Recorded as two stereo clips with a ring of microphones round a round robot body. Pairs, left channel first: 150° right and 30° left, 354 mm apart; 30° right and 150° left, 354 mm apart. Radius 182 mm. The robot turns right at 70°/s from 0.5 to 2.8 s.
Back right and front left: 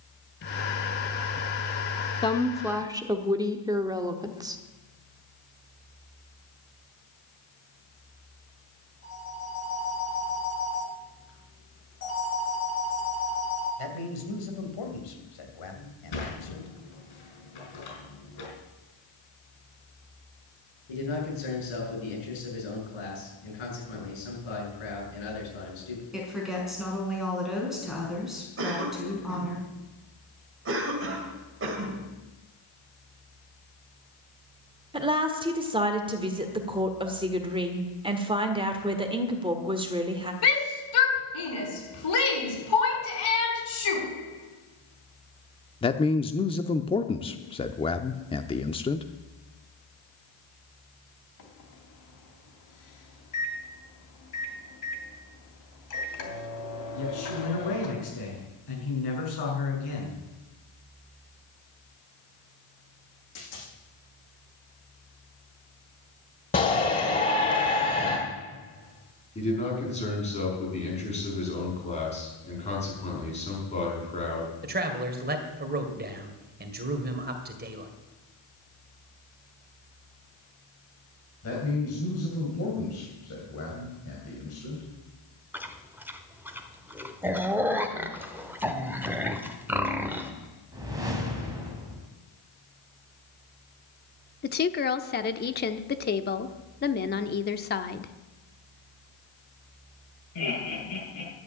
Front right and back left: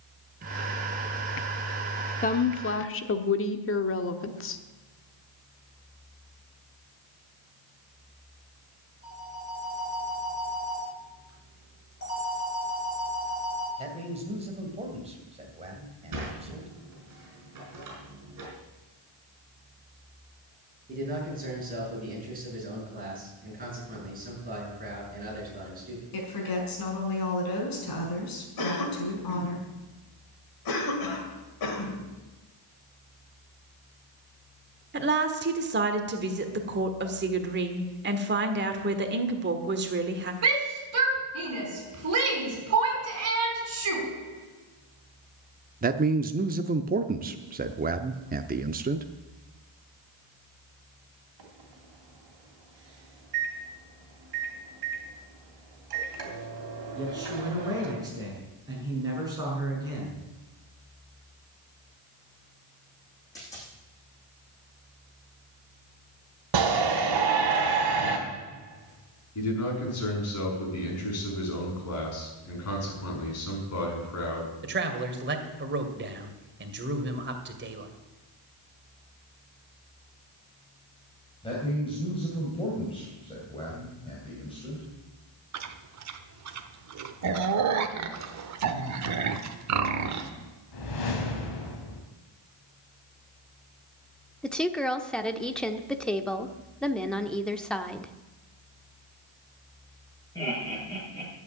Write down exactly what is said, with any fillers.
Some flash of witty irrelevance. That means news of importance, said Gwen, and answered. He did not concern himself with the interests of his own class, and consequently some thought him proud and others thought him stupid. It forgets not only all it owes to others, gratitude, honor. At last he decided to visit the court of Sigurd Ring and find out whether Ingeborg was really happy. Mister Penis, please point and shoot. That means news of importance, said Webb at the instant. Yet she went away next day, and he never saw her again. He did not concern himself with the interests of his own class, and consequently some thought him proud. The travelers let a rope down and drew him up to daylight. That means news of importance, said Webb at the instant. The two girls sat at each end of the table, the men on either side.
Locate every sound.
2.2 s a woman speaking: 85° right, 1.1 m; by 4.6 s 45° right, 1.1 m
9.0 s a phone ringing: 95° right, 5.5 m
13.8 s a man speaking: 140° right, 3 m
16.1 s a sliding door: 170° right, 5 m
20.9 s a man speaking: 145° right, 7 m
26.1 s a woman speaking: 60° right, 5 m
28.6 s a cough: 20° right, 3 m
34.9 s a woman speaking: 100° left, 1.6 m
40.4 s a shout: 160° right, 5.5 m
45.8 s a man speaking: 160° left, 0.7 m
51.4 s a microwave: 175° left, 3 m
56.9 s a man speaking: 130° right, 6.5 m
63.4 s a dropped coin: 110° right, 8.5 m
66.5 s a shout: 145° left, 1.8 m
69.3 s a man speaking: 80° right, 6 m
74.6 s a man speaking: 90° left, 2.0 m
81.4 s a man speaking: 105° right, 3.5 m
85.5 s chewing: 115° left, 1.0 m
90.7 s a whoosh: 50° right, 3 m
94.4 s a woman speaking: 115° right, 0.9 m
100.3 s laughter: 110° right, 8.5 m